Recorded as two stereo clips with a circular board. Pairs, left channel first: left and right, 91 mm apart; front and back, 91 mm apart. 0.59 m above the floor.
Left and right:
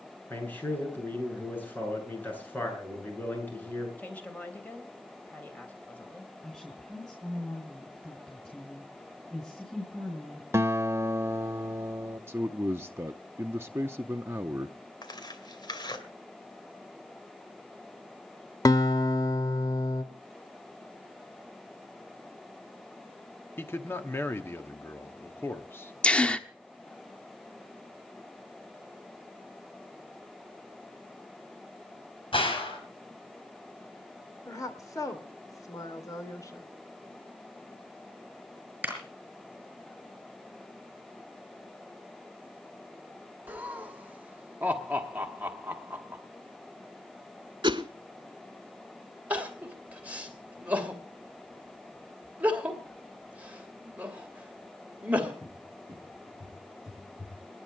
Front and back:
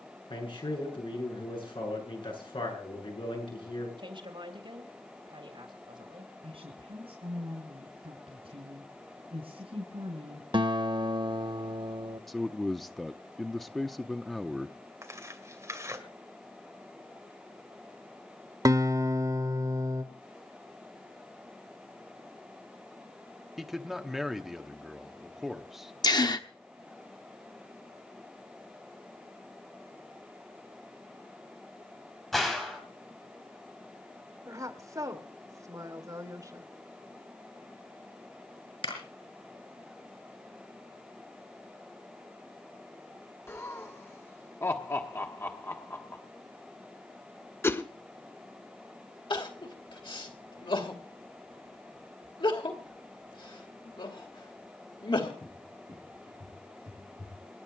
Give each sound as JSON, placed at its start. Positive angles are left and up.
{"t": 0.3, "sound": "a man speaking", "azimuth_deg": 20, "distance_m": 7.0}
{"t": 4.0, "sound": "a woman speaking", "azimuth_deg": 160, "distance_m": 3.5}
{"t": 6.4, "sound": "a woman speaking", "azimuth_deg": 175, "distance_m": 5.5}
{"t": 10.5, "sound": "a guitar", "azimuth_deg": -150, "distance_m": 0.6}
{"t": 12.3, "sound": "a man speaking", "azimuth_deg": -85, "distance_m": 0.6}
{"t": 15.0, "sound": "tearing paper", "azimuth_deg": 125, "distance_m": 2.0}
{"t": 18.6, "sound": "a guitar", "azimuth_deg": 135, "distance_m": 1.3}
{"t": 23.6, "sound": "a man speaking", "azimuth_deg": 95, "distance_m": 1.3}
{"t": 26.0, "sound": "a gasp", "azimuth_deg": 15, "distance_m": 1.0}
{"t": 32.3, "sound": "a gunshot", "azimuth_deg": 85, "distance_m": 4.5}
{"t": 34.5, "sound": "a woman speaking", "azimuth_deg": 135, "distance_m": 2.0}
{"t": 38.8, "sound": "a clap", "azimuth_deg": -15, "distance_m": 7.5}
{"t": 43.5, "sound": "laughter", "azimuth_deg": -35, "distance_m": 1.2}
{"t": 47.6, "sound": "a whoosh", "azimuth_deg": -60, "distance_m": 1.4}
{"t": 49.3, "sound": "crying", "azimuth_deg": -15, "distance_m": 2.5}
{"t": 55.4, "sound": "a cupboard door", "azimuth_deg": 40, "distance_m": 9.0}